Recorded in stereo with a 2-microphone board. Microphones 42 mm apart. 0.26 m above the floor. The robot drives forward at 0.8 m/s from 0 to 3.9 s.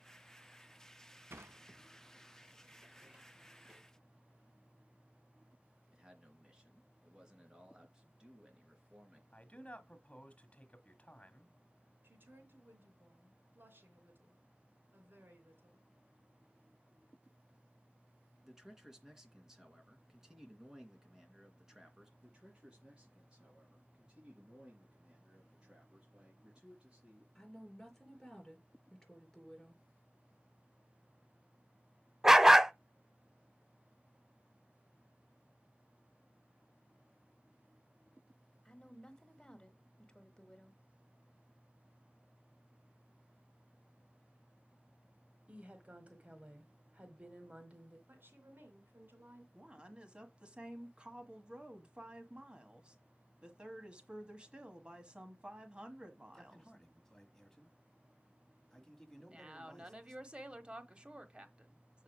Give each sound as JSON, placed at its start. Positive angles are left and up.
{"t": 1.3, "sound": "a sliding door", "side_deg": -70, "distance_m": 0.7}
{"t": 5.9, "sound": "a man speaking", "side_deg": -15, "distance_m": 3.0}
{"t": 9.3, "sound": "a man speaking", "side_deg": 30, "distance_m": 1.2}
{"t": 12.0, "sound": "a woman speaking", "side_deg": -55, "distance_m": 3.0}
{"t": 18.4, "sound": "a man speaking", "side_deg": -10, "distance_m": 2.5}
{"t": 22.2, "sound": "a man speaking", "side_deg": -20, "distance_m": 3.5}
{"t": 27.4, "sound": "a woman speaking", "side_deg": 10, "distance_m": 4.0}
{"t": 32.2, "sound": "a dog barking", "side_deg": -10, "distance_m": 0.6}
{"t": 38.6, "sound": "a woman speaking", "side_deg": 20, "distance_m": 1.1}
{"t": 45.5, "sound": "a woman speaking", "side_deg": -30, "distance_m": 1.6}
{"t": 48.1, "sound": "a woman speaking", "side_deg": -55, "distance_m": 2.5}
{"t": 49.5, "sound": "a woman speaking", "side_deg": -20, "distance_m": 1.4}
{"t": 56.3, "sound": "a man speaking", "side_deg": 15, "distance_m": 2.0}
{"t": 59.3, "sound": "a woman speaking", "side_deg": -25, "distance_m": 1.0}